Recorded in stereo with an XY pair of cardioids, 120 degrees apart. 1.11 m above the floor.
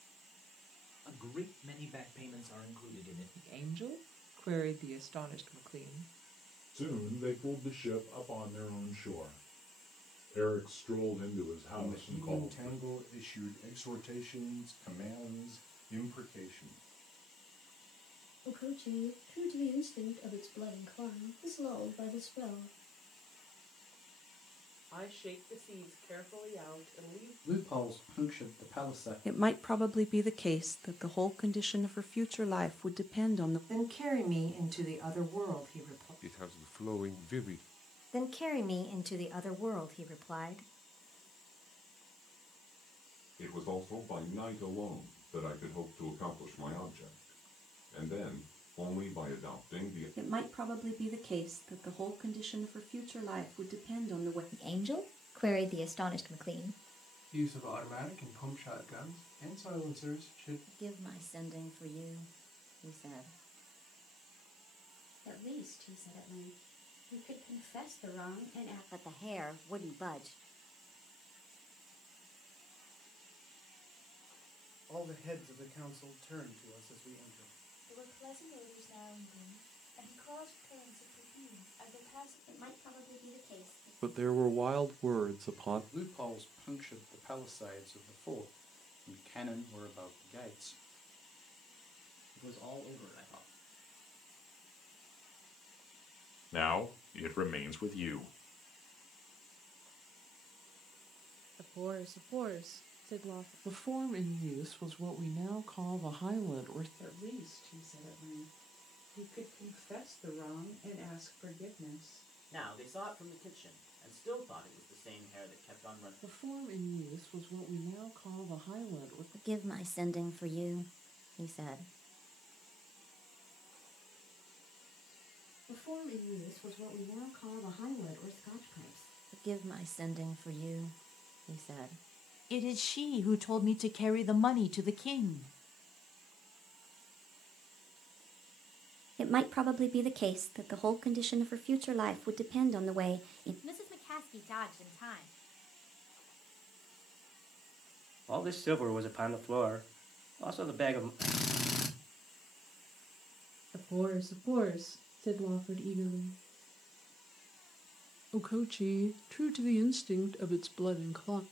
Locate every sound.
1.1 s a man speaking: 30° left, 1.8 m; by 3.2 s 15° left, 4 m
3.4 s a woman speaking: 65° right, 0.9 m
6.7 s a man speaking: 30° left, 3.5 m
11.8 s a man speaking: 40° left, 5 m
18.4 s a woman speaking: 70° left, 4.5 m
24.9 s a woman speaking: 20° left, 3.5 m
27.4 s a man speaking: 40° left, 1.6 m
29.2 s a woman speaking: 10° left, 0.7 m
33.7 s a woman speaking: 30° right, 3 m
36.2 s a man speaking: 25° left, 0.6 m
38.1 s a woman speaking: 10° left, 1.1 m
43.4 s a man speaking: 55° left, 3.5 m
50.2 s a woman speaking: 30° right, 1.5 m
54.5 s a woman speaking: 5° left, 1.2 m
57.3 s a man speaking: 35° left, 5.5 m
60.7 s a woman speaking: 15° right, 1.3 m
65.2 s a woman speaking: 65° left, 4.5 m
68.9 s a woman speaking: straight ahead, 1.1 m
74.9 s a man speaking: 10° left, 3.5 m
77.9 s a woman speaking: 55° left, 5.5 m
82.5 s a woman speaking: 70° left, 3 m
84.0 s a man speaking: 40° right, 0.7 m
85.9 s a man speaking: 5° left, 1.7 m
92.3 s a man speaking: 35° left, 5 m
96.5 s a man speaking: 50° left, 1.2 m
101.6 s a woman speaking: 60° right, 0.6 m
103.7 s a woman speaking: 30° right, 0.9 m
107.0 s a woman speaking: 15° left, 3.5 m
112.5 s a man speaking: 15° left, 3.5 m
116.2 s a woman speaking: 60° right, 1.0 m
119.3 s a woman speaking: 5° right, 0.7 m
125.7 s a woman speaking: 65° left, 4.5 m
129.3 s a woman speaking: 35° right, 0.7 m
132.5 s a man speaking: 50° left, 0.7 m
139.2 s a woman speaking: 55° right, 0.9 m
143.6 s a woman speaking: 60° left, 1.4 m
148.3 s a man speaking: 25° right, 1.5 m
151.2 s a drill: 25° left, 1.2 m
153.7 s a woman speaking: 15° right, 1.1 m
158.3 s a woman speaking: straight ahead, 0.8 m